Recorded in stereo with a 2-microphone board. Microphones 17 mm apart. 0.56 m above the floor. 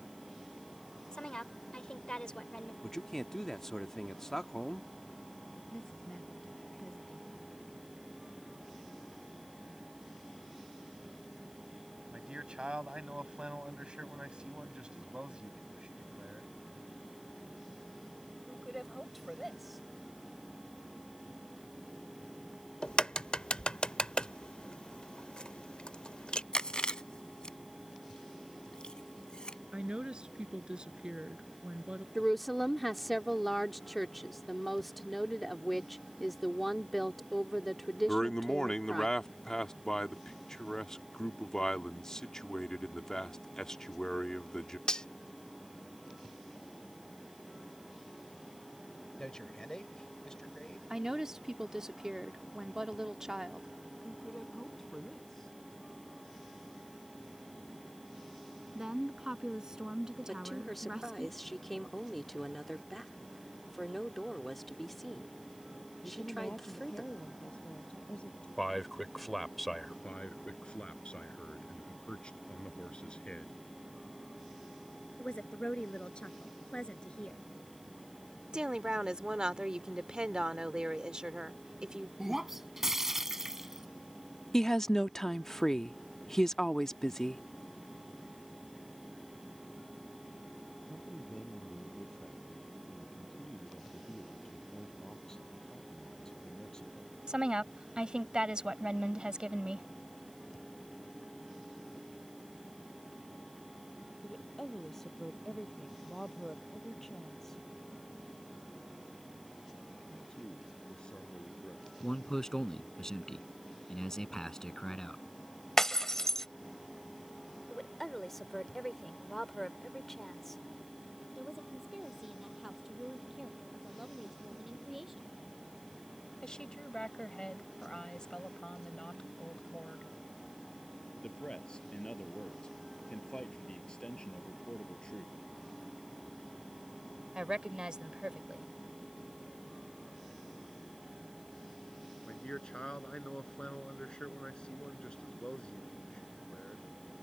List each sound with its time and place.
1.1 s a woman speaking: 60° left (ahead or behind)
2.8 s a man speaking: 25° left (ahead or behind)
5.7 s a woman speaking: 35° left (ahead or behind)
12.1 s a man speaking: 70° right (ahead or behind)
18.5 s a woman speaking: 5° right (ahead or behind)
22.8 s a crack: 80° left
26.5 s chewing: 65° left (ahead or behind)
29.7 s a woman speaking: 70° right (ahead or behind)
32.1 s a woman speaking: 5° left (ahead or behind)
38.1 s a man speaking: 35° left (ahead or behind)
44.9 s cutlery clinking: 55° left (ahead or behind)
49.2 s a man speaking: 40° left (ahead or behind)
50.9 s a woman speaking: 35° right (ahead or behind)
54.0 s a woman speaking: 20° left (ahead or behind)
58.8 s a woman speaking: 40° right (ahead or behind)
60.3 s a woman speaking: 5° left (ahead or behind)
66.0 s a woman speaking: 85° left
68.6 s a man speaking: 5° left (ahead or behind)
70.0 s a man speaking: 80° left
75.2 s a woman speaking: 75° left (ahead or behind)
78.5 s a woman speaking: 60° right (ahead or behind)
82.2 s breaking glass: 20° right (ahead or behind)
84.5 s a woman speaking: 25° left (ahead or behind)
90.8 s a man speaking: 40° left (ahead or behind)
97.3 s a woman speaking: 65° right (ahead or behind)
104.2 s a woman speaking: 20° left (ahead or behind)
110.1 s a man speaking: 70° left (ahead or behind)
112.0 s a man speaking: 35° left (ahead or behind)
115.8 s breaking glass: 30° left (ahead or behind)
117.7 s a woman speaking: 15° left (ahead or behind)
121.3 s a woman speaking: 15° right (ahead or behind)
126.4 s a woman speaking: 50° left (ahead or behind)
131.2 s a man speaking: 60° left (ahead or behind)
137.3 s a woman speaking: 60° right (ahead or behind)
142.2 s a man speaking: 65° left (ahead or behind)